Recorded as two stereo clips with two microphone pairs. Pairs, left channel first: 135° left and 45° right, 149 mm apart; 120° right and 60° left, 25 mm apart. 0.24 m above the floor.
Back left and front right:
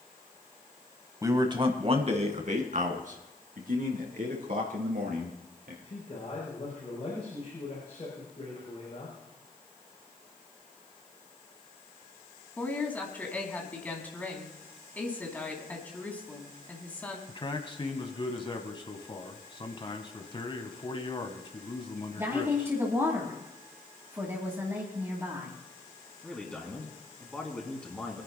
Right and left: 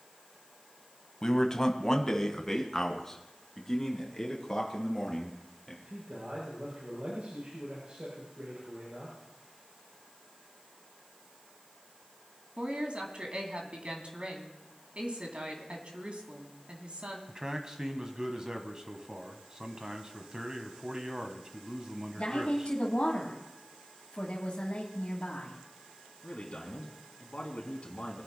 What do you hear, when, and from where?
1.2 s a man speaking: 85° right, 1.2 m; by 5.7 s 45° right, 4.5 m
5.8 s a man speaking: 90° left, 5.5 m
12.6 s a woman speaking: 60° left, 2 m
17.3 s a man speaking: 105° left, 1.3 m
22.2 s a woman speaking: 105° right, 2.0 m
26.2 s a man speaking: 140° right, 2 m